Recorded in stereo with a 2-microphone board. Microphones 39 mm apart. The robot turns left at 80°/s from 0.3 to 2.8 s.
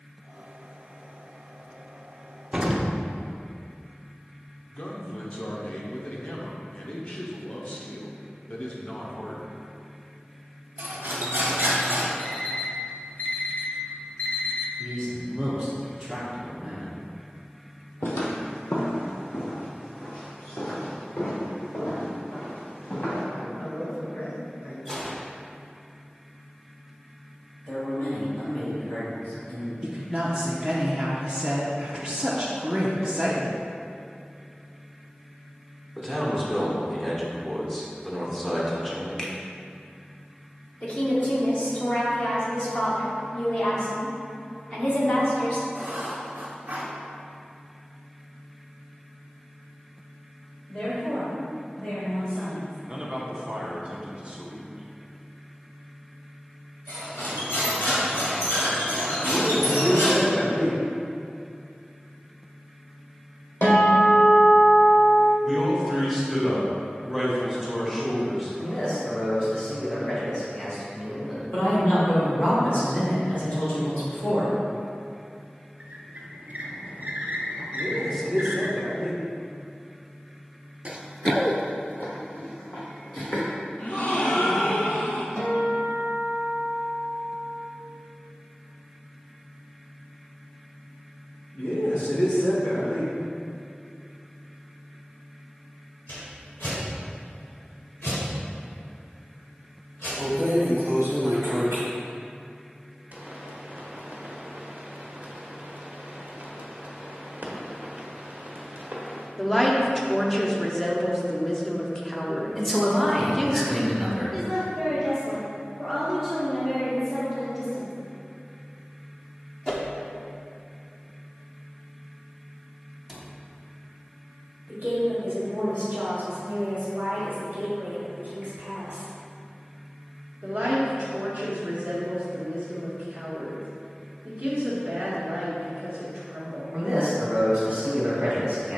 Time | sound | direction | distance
2.5 | an explosion | 25° right (ahead or behind) | 0.5 m
4.7 | a man speaking | 40° left (ahead or behind) | 1.0 m
10.8 | cutlery clinking | 65° right (ahead or behind) | 1.3 m
12.2 | an alarm clock | 45° left (ahead or behind) | 0.8 m
14.8 | a man speaking | 20° right (ahead or behind) | 0.8 m
18.0 | footsteps | 55° left (ahead or behind) | 0.8 m
23.3 | a man speaking | 70° left (ahead or behind) | 2 m
24.9 | a gunshot | 25° left (ahead or behind) | 0.8 m
27.7 | a man speaking | 55° left (ahead or behind) | 1.9 m
29.8 | a woman speaking | 25° right (ahead or behind) | 0.7 m
36.0 | a man speaking | 10° left (ahead or behind) | 1.4 m
39.2 | a finger snap | 20° left (ahead or behind) | 0.8 m
40.8 | a woman speaking | 35° left (ahead or behind) | 1.2 m
45.7 | writing | 45° right (ahead or behind) | 1.0 m
50.7 | a woman speaking | 30° left (ahead or behind) | 2 m
52.9 | a man speaking | 30° right (ahead or behind) | 0.8 m
56.9 | cutlery clinking | 70° left (ahead or behind) | 1.8 m
59.2 | a man speaking | 15° right (ahead or behind) | 1.1 m
63.6 | a guitar | 60° left (ahead or behind) | 1.4 m
65.4 | a man speaking | 5° left (ahead or behind) | 1.9 m
68.6 | a man speaking | 25° left (ahead or behind) | 1.9 m
71.5 | a woman speaking | 50° left (ahead or behind) | 1.6 m
75.8 | a squeak | 40° right (ahead or behind) | 0.9 m
77.7 | a man speaking | 5° left (ahead or behind) | 1.0 m
80.8 | running footsteps | 40° right (ahead or behind) | 0.6 m
83.8 | a gasp | 45° left (ahead or behind) | 0.7 m
85.4 | a guitar | 80° left | 1.7 m
91.5 | a man speaking | 55° left (ahead or behind) | 1.6 m
96.1 | a whoosh | 65° left (ahead or behind) | 1.9 m
100.2 | keys jangling | 75° right (ahead or behind) | 1.5 m
103.1 | a pop | 50° right (ahead or behind) | 1.1 m
109.4 | a woman speaking | 10° left (ahead or behind) | 0.7 m
112.6 | a man speaking | 10° right (ahead or behind) | 1.1 m
114.3 | a woman speaking | centre (ahead or behind) | 1.3 m
119.7 | a whoosh | 25° left (ahead or behind) | 0.7 m
123.1 | a cupboard door | 10° right (ahead or behind) | 1.0 m
124.7 | a woman speaking | 50° right (ahead or behind) | 1.8 m
130.4 | a woman speaking | 40° right (ahead or behind) | 1.2 m
136.7 | a man speaking | 40° right (ahead or behind) | 1.6 m